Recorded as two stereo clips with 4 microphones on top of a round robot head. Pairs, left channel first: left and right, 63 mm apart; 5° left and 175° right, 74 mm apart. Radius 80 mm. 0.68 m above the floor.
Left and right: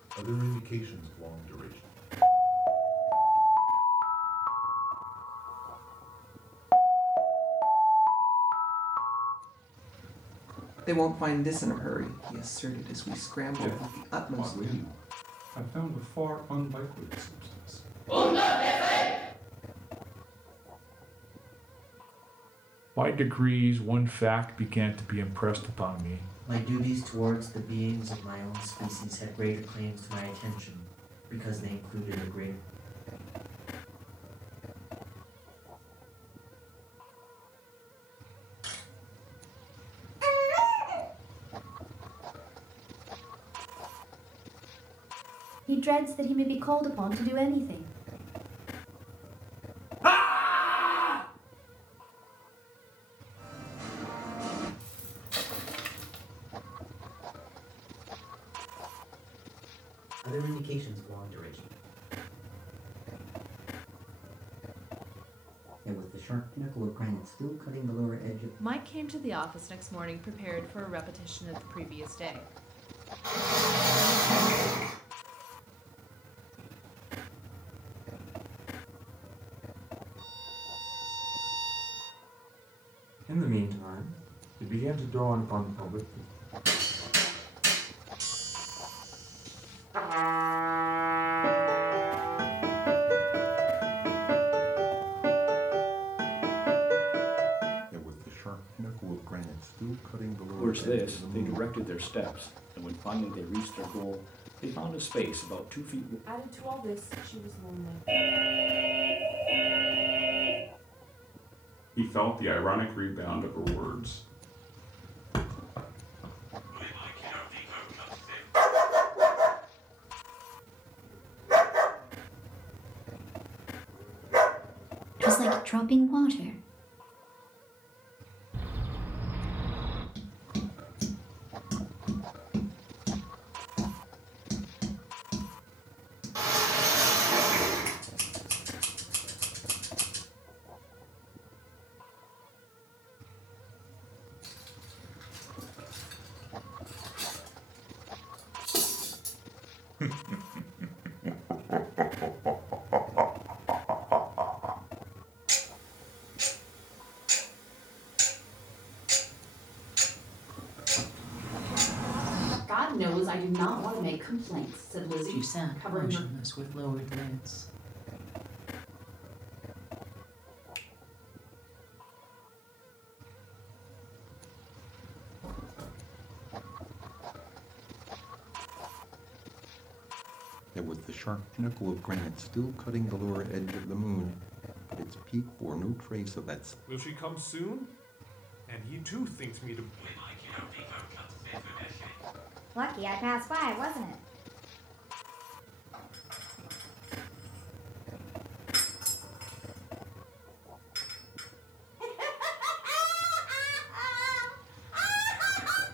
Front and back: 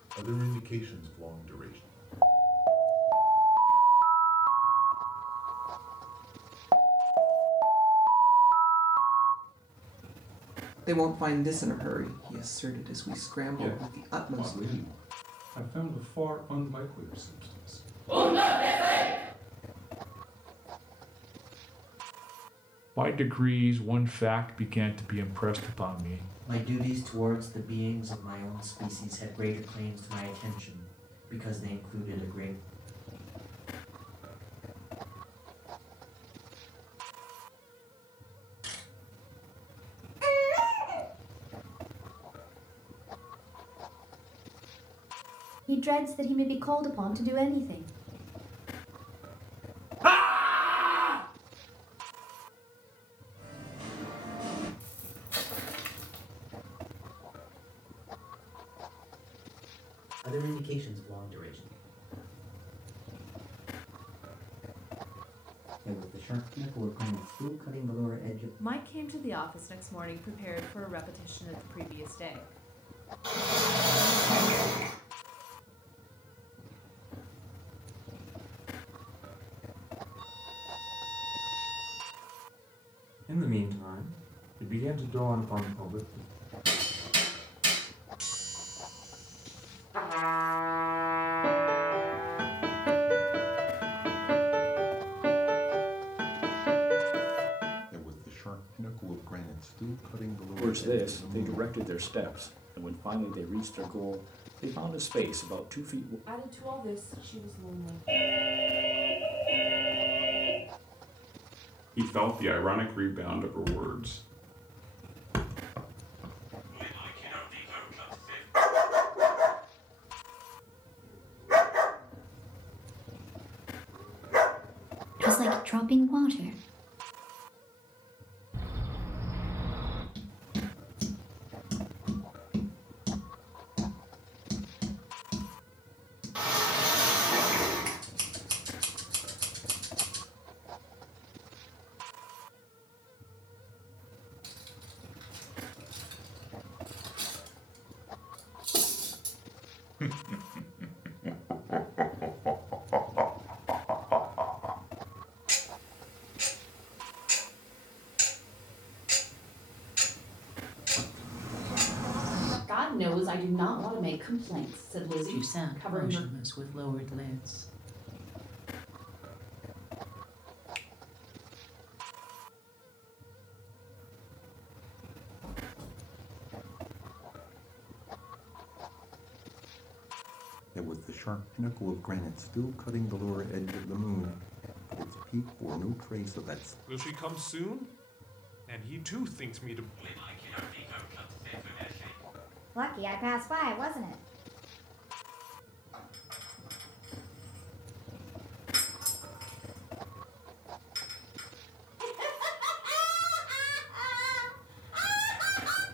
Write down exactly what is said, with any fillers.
Other indications of long duration. They won't find this in a hurry, he asserted as we scrambled yeah. with the utmost speed. I found a far unlikelier substance. By degrees, one fact began to be impressed upon me. My duties towards the beings of my own species had greater claims to my attention, because they included a great... He dreads that he may be called upon to do anything. Other indications of long duration. It was the sharp pinnacle of granite still cutting the lower edge of... Mike came to the office next morning prepared for a repetition of the previous day. In the meantime, it began to dawn upon the public that Worse this, they directed their steps, and when finally they reached their goal, they found a space about two feet wide. Added to all this, she was lonely. He felt the ironic rebound of her words. It was like dropping water. God knows I do not want to make complaints, said Lizzie. She sat motionless with lowered lids. There was the sharp pinnacle of granite still cutting the lower edge of the moon, but its peak bore no trace of that. Will she come soon? And he too thinks me to... Lucky I passed by, wasn't it?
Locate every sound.
0.1 s a man speaking: 135° left, 1.5 m
2.2 s an alarm: 170° left, 0.6 m
10.9 s a woman speaking: 175° left, 0.9 m
13.6 s a man speaking: 150° right, 2.5 m
18.1 s a shout: 140° left, 0.6 m
23.0 s a man speaking: 110° right, 0.6 m
26.5 s a man speaking: 130° right, 1.8 m
38.6 s a camera shutter: 120° right, 3 m
40.2 s a baby crying: 120° right, 1.7 m
45.7 s a woman speaking: 135° right, 0.9 m
50.0 s a scream: 125° left, 0.5 m
53.4 s singing: 140° right, 3 m
54.8 s an explosion: 30° left, 1.2 m
60.2 s a man speaking: 130° right, 3 m
65.8 s a man speaking: 115° right, 1.1 m
68.6 s a woman speaking: 25° right, 0.6 m
73.2 s a whoosh: 155° right, 2.5 m
80.2 s a violin: 80° right, 0.8 m
83.3 s a man speaking: 125° right, 1.6 m
86.7 s hammering: 150° right, 3 m
88.2 s a chime: 90° right, 1.3 m
89.9 s a trumpet: 60° right, 1.3 m
91.4 s a piano: 110° right, 0.8 m
97.9 s a man speaking: 70° right, 0.8 m
100.6 s a man speaking: 145° left, 0.8 m
106.3 s a woman speaking: 150° right, 2.5 m
108.1 s an alarm: 60° right, 1.9 m
112.0 s a man speaking: 120° left, 1.1 m
113.7 s a thud: 135° left, 0.5 m
116.7 s whispering: 120° right, 1.7 m
118.5 s a dog barking: 120° right, 2.5 m
125.2 s a woman speaking: 135° left, 0.8 m
128.5 s a bird: 140° right, 0.7 m
130.2 s tapping: 160° right, 1.8 m
136.3 s a whoosh: 105° right, 1.7 m
137.8 s scissors: 150° right, 1.6 m
144.4 s cutlery clinking: straight behind, 1.1 m
150.0 s laughter: 65° right, 0.7 m
155.5 s ticking: 105° right, 2.5 m
161.0 s a bird: 140° right, 0.9 m
162.7 s a woman speaking: 145° right, 2 m
165.3 s a woman speaking: 135° left, 1.0 m
170.8 s a finger snap: 85° left, 0.6 m
175.4 s a squeak: 105° right, 2 m
180.8 s a man speaking: 20° left, 0.5 m
186.9 s a man speaking: 110° left, 0.8 m
190.0 s whispering: 110° right, 2 m
192.8 s a woman speaking: 140° right, 0.7 m
195.9 s a doorbell: 150° right, 2.5 m
202.0 s laughter: 150° right, 3 m